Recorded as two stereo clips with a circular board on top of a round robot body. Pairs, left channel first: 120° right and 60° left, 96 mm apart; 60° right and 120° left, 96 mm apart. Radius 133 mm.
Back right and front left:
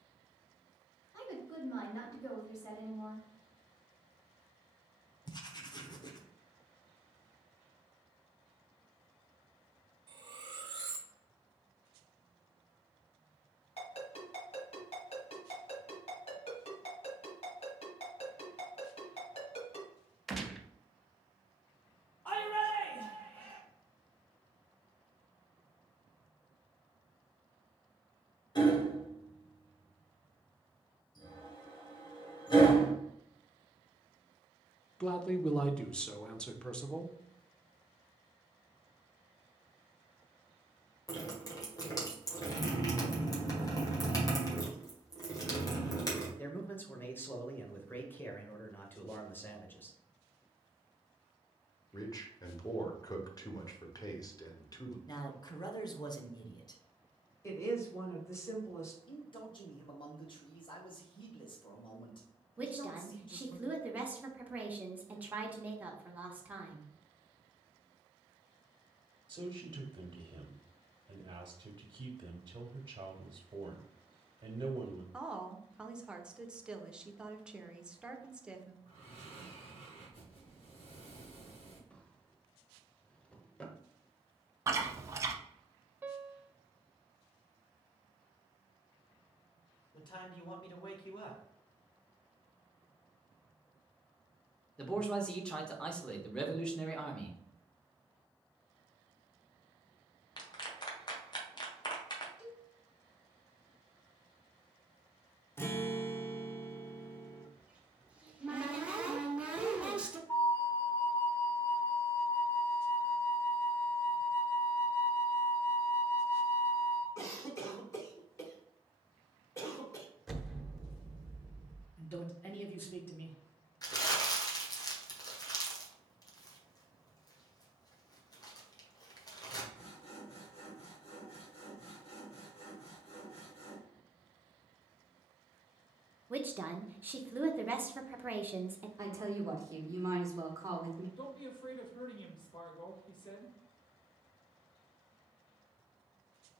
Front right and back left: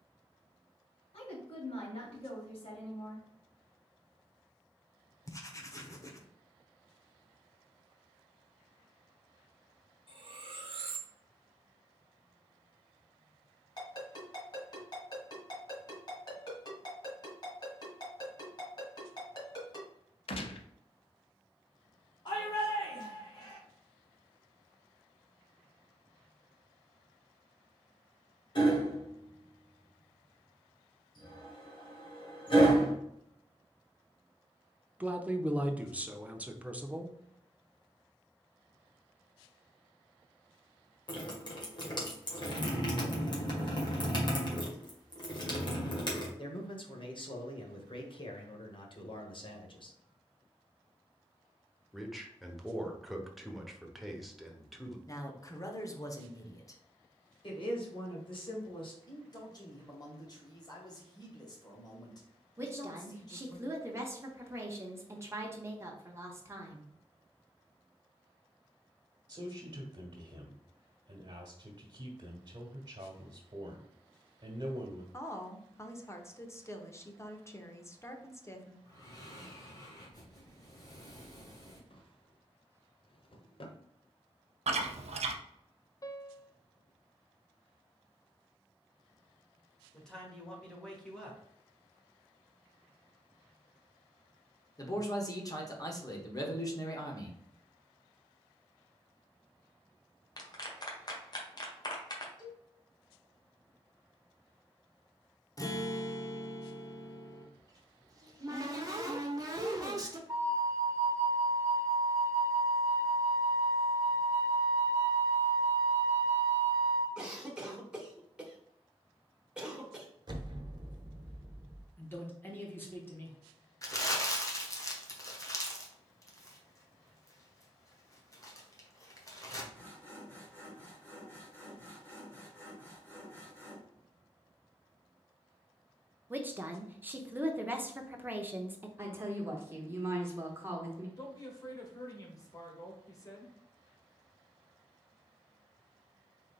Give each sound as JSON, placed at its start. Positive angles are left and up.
{"t": 1.1, "sound": "a woman speaking", "azimuth_deg": -65, "distance_m": 2.5}
{"t": 5.3, "sound": "writing", "azimuth_deg": -105, "distance_m": 1.0}
{"t": 10.1, "sound": "cutlery clinking", "azimuth_deg": 100, "distance_m": 1.3}
{"t": 13.8, "sound": "a ringtone", "azimuth_deg": -105, "distance_m": 3.0}
{"t": 20.3, "sound": "a gunshot", "azimuth_deg": -30, "distance_m": 0.6}
{"t": 22.2, "sound": "a shout", "azimuth_deg": -50, "distance_m": 1.7}
{"t": 28.6, "sound": "hammering", "azimuth_deg": -85, "distance_m": 2.0}
{"t": 35.0, "sound": "a man speaking", "azimuth_deg": 175, "distance_m": 0.9}
{"t": 41.1, "sound": "dripping", "azimuth_deg": -80, "distance_m": 2.0}
{"t": 46.4, "sound": "a man speaking", "azimuth_deg": -55, "distance_m": 1.4}
{"t": 51.9, "sound": "a man speaking", "azimuth_deg": -150, "distance_m": 1.2}
{"t": 55.1, "sound": "a man speaking", "azimuth_deg": -100, "distance_m": 1.2}
{"t": 57.4, "sound": "a woman speaking", "azimuth_deg": -65, "distance_m": 2.0}
{"t": 59.1, "sound": "a man speaking", "azimuth_deg": -100, "distance_m": 2.5}
{"t": 62.6, "sound": "a woman speaking", "azimuth_deg": 115, "distance_m": 1.2}
{"t": 69.3, "sound": "a man speaking", "azimuth_deg": 95, "distance_m": 1.6}
{"t": 75.1, "sound": "a woman speaking", "azimuth_deg": -15, "distance_m": 1.0}
{"t": 78.8, "sound": "breathing", "azimuth_deg": -105, "distance_m": 2.5}
{"t": 81.9, "sound": "a drawer", "azimuth_deg": -40, "distance_m": 0.9}
{"t": 84.7, "sound": "chewing", "azimuth_deg": 120, "distance_m": 0.6}
{"t": 86.0, "sound": "a piano", "azimuth_deg": -10, "distance_m": 0.6}
{"t": 89.9, "sound": "a man speaking", "azimuth_deg": -145, "distance_m": 1.5}
{"t": 94.8, "sound": "a man speaking", "azimuth_deg": -45, "distance_m": 1.5}
{"t": 100.4, "sound": "a clap", "azimuth_deg": -95, "distance_m": 1.6}
{"t": 102.4, "sound": "a cowbell", "azimuth_deg": -25, "distance_m": 3.0}
{"t": 105.6, "sound": "a guitar", "azimuth_deg": -75, "distance_m": 0.9}
{"t": 107.6, "sound": "a cupboard door", "azimuth_deg": 130, "distance_m": 1.4}
{"t": 110.3, "sound": "a flute", "azimuth_deg": 175, "distance_m": 1.1}
{"t": 117.2, "sound": "a cough", "azimuth_deg": -165, "distance_m": 1.8}
{"t": 120.3, "sound": "an explosion", "azimuth_deg": 150, "distance_m": 1.1}
{"t": 122.0, "sound": "a man speaking", "azimuth_deg": -90, "distance_m": 1.6}
{"t": 123.8, "sound": "crumpling", "azimuth_deg": -95, "distance_m": 1.5}
{"t": 129.7, "sound": "sawing", "azimuth_deg": -130, "distance_m": 2.5}
{"t": 136.3, "sound": "a woman speaking", "azimuth_deg": 90, "distance_m": 0.8}
{"t": 139.0, "sound": "a woman speaking", "azimuth_deg": 80, "distance_m": 1.6}
{"t": 141.2, "sound": "a man speaking", "azimuth_deg": -105, "distance_m": 1.7}